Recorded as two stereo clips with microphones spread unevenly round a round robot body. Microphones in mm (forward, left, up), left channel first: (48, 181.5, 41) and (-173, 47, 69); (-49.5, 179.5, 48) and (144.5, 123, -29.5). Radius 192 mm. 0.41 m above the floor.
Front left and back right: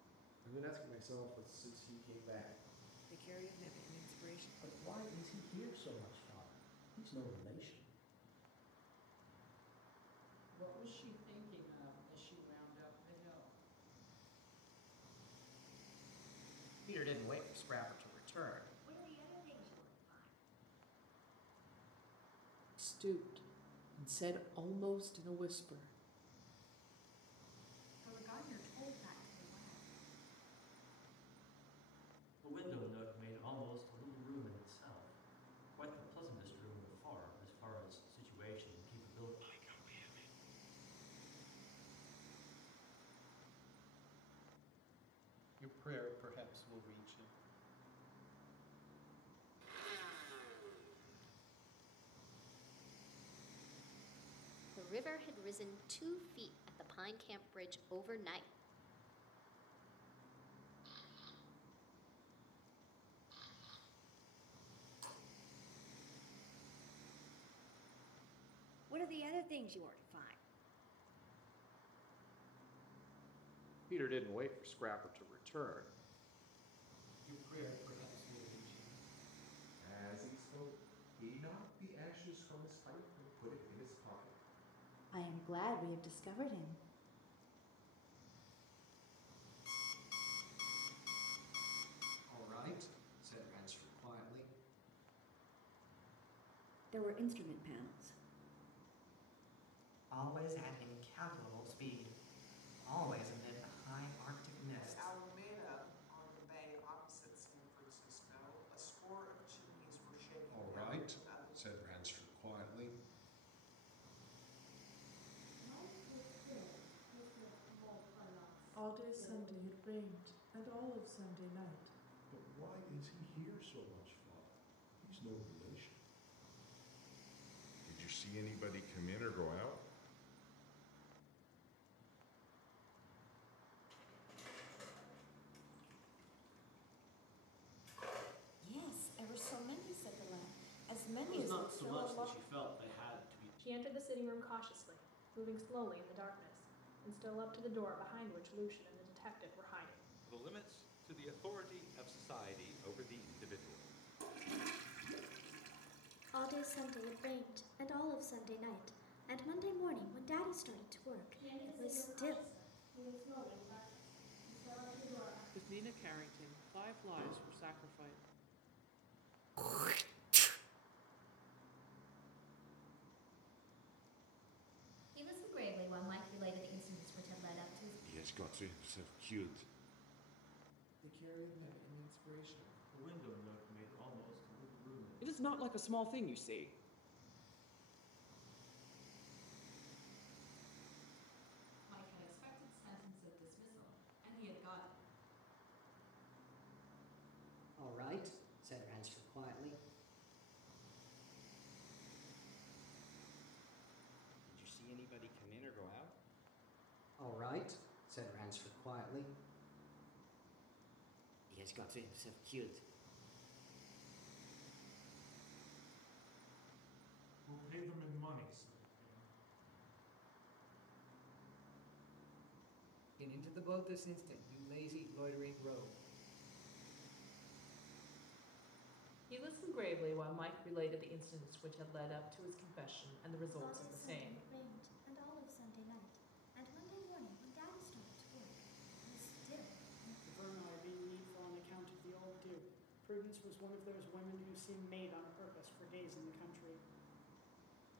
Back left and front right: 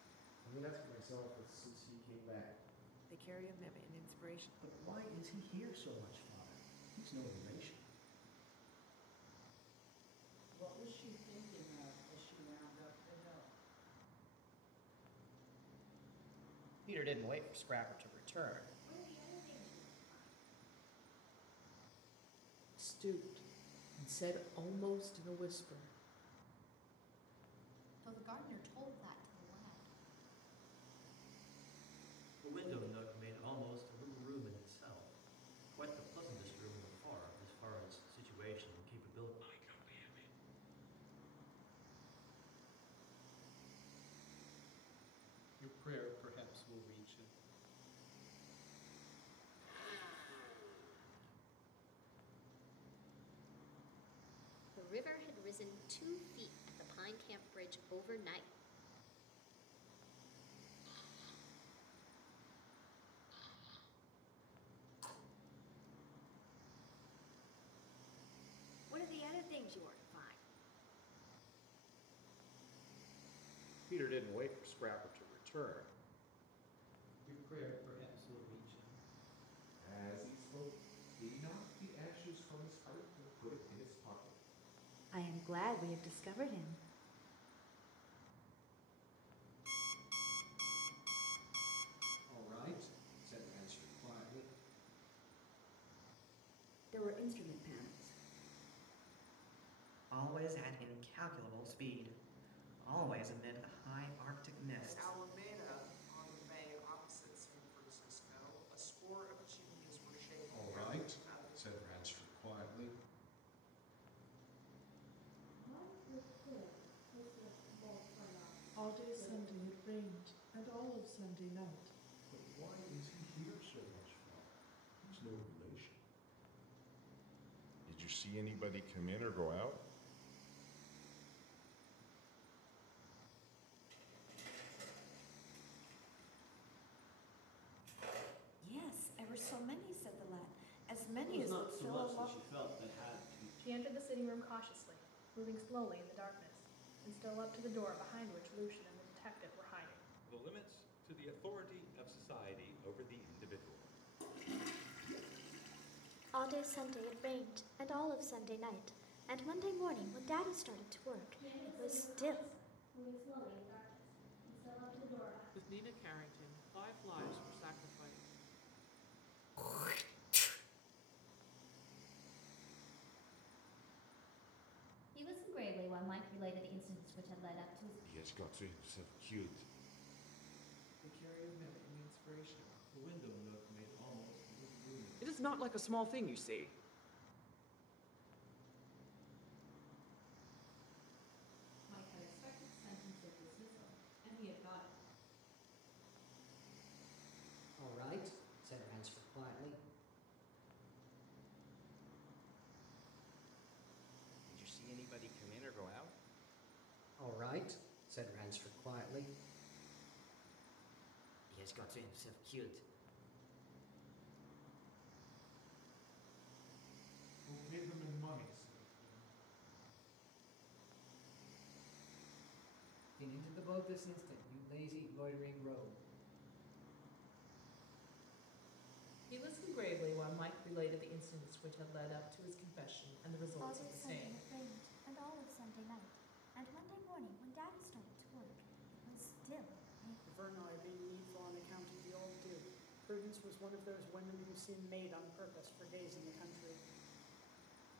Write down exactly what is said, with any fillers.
Let me ask myself, but since he came back. They carry him as an inspiration. But why is he here so much, Father? He's no relation. What was she thinking of as she wound up the hill? Peter didn't wait for Scrapper to return. Where are the other things? Stooped and said almost in a whisper. So the gardener told that to the lad. The window nook made almost a little room in itself. Quite the pleasantest room in the farm as far as situation and capability. Your prayer perhaps will reach him. The river had risen two feet at the Pine Camp Bridge overnight. What are the other things you want to find? Peter didn't wait for Scrapper to return. Your prayer perhaps will reach him. As he spoke, he knocked the ashes from his pipe and put it in his pocket. I am glad we have discovered him. All right, said Ransford quietly. There were instrument panels. Always at incalculable speed. Always amid a high Arctic mist. At Alameda, on the bay opposite San Francisco, a score of chimneys were shaken. All right, said Ransford quietly. All day Sunday it rained, and all of Sunday night. But why is he here so much, Father? He's no relation. Did you see anybody come in or go out? Yes, ever so many, said the lad. As many as would fill a lot. She felt they had to be. She entered the sitting room cautiously, moving slowly in the darkness, and stole up to the door behind which Lucian and the detective were hiding. The limits to the authority of society over the individual. All day Sunday it rained, and all of Sunday night, and Monday morning when Daddy started to work, it was still. With Nina Carrington, five lives were sacrificed. He listened gravely while Mike related the incidents which had led up to his... He has got himself killed. They carry him an inspiration. The window nook made almost a little room. It is not like a small thing, you see. Mike had expected sentence of dismissal, and he had got it. All right, said Ransford quietly. Did you see anybody come in or go out? All right, said Ransford quietly. He has got himself killed. We'll leave them in money, sir. Get into the boat this instant, you lazy, loitering rogue. He listened gravely while Mike related the incidents which had led up to his confession and the results of the same. It rained, and all of Sunday night, and Monday morning when Daddy started to work, it was still. The Vernal being needful on account of the old Duke. Prudence was one of those women who seem made on purpose for days in the country.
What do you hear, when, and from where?
0.5 s a man speaking: 145° right, 1.2 m; by 2.5 s straight behind, 2.5 m
3.1 s a woman speaking: 60° left, 1.2 m
4.6 s a man speaking: 45° right, 1.9 m
10.5 s a woman speaking: 175° left, 7.5 m
16.9 s a man speaking: 15° left, 1.6 m
18.8 s a woman speaking: 175° right, 5.5 m
22.8 s a woman speaking: 95° right, 0.8 m
28.0 s a woman speaking: 45° left, 3 m
32.4 s a man speaking: 5° right, 3 m
39.4 s whispering: 170° right, 1.1 m
45.6 s a man speaking: 130° left, 2.5 m
49.6 s a blender: 165° right, 1.0 m
54.8 s a woman speaking: 115° left, 1.2 m
60.8 s a camera shutter: 175° right, 4.5 m
65.0 s a splash: 175° left, 8 m
68.9 s a woman speaking: 170° left, 0.9 m
73.9 s a man speaking: 110° left, 1.0 m
77.3 s a man speaking: 125° right, 4 m
79.8 s a man speaking: 175° left, 3 m
85.1 s a woman speaking: 5° right, 0.8 m
89.7 s an alarm clock: 55° left, 1.4 m
92.3 s a man speaking: 135° right, 3.5 m
96.9 s a woman speaking: 160° right, 1.1 m
100.1 s a man speaking: 5° left, 2.5 m
104.8 s a woman speaking: straight ahead, 3 m
110.5 s a man speaking: 160° left, 3.5 m
115.6 s a woman speaking: 155° right, 4.5 m
118.8 s a woman speaking: 130° left, 5.5 m
122.3 s a man speaking: 150° left, 5 m
127.9 s a man speaking: 10° left, 1.1 m
133.9 s cutlery clinking: 55° right, 0.8 m
138.6 s a woman speaking: 100° left, 3 m
141.3 s a man speaking: 145° right, 3.5 m
143.6 s a woman speaking: 70° right, 1.1 m
150.3 s a man speaking: 110° left, 1.6 m
154.2 s a toilet flushing: 175° right, 1.1 m
156.3 s a woman speaking: 40° left, 1.6 m
161.3 s a woman speaking: 140° right, 6 m
165.6 s a woman speaking: 170° left, 0.8 m
167.2 s a piano: 175° right, 6 m
169.6 s throat clearing: 175° left, 0.6 m
175.2 s a woman speaking: 100° right, 1.8 m
178.1 s a man speaking: 135° right, 0.8 m
181.0 s a woman speaking: 145° left, 6.5 m
182.9 s a man speaking: 125° left, 5 m
185.2 s a woman speaking: 35° left, 0.8 m
191.9 s a woman speaking: 145° right, 4 m
197.8 s a man speaking: 115° right, 1.5 m
204.5 s a man speaking: 25° left, 1.2 m
207.2 s a man speaking: 30° right, 1.2 m
211.5 s a man speaking: 165° left, 1.4 m
217.5 s a man speaking: 155° right, 4.5 m
223.2 s a man speaking: 160° right, 1.7 m
229.3 s a woman speaking: 125° left, 2 m
233.6 s a woman speaking: 75° left, 3 m
240.3 s a man speaking: straight ahead, 1.7 m